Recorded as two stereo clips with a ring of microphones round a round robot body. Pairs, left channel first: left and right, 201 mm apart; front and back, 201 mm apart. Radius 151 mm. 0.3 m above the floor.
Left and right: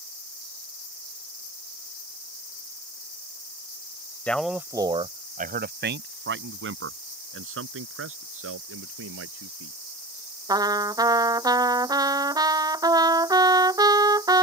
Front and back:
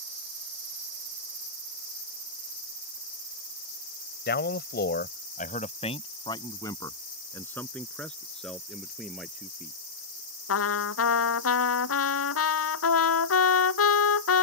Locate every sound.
4.3 s a man speaking: 10° left; by 9.8 s 90° right
10.5 s a trumpet: 20° right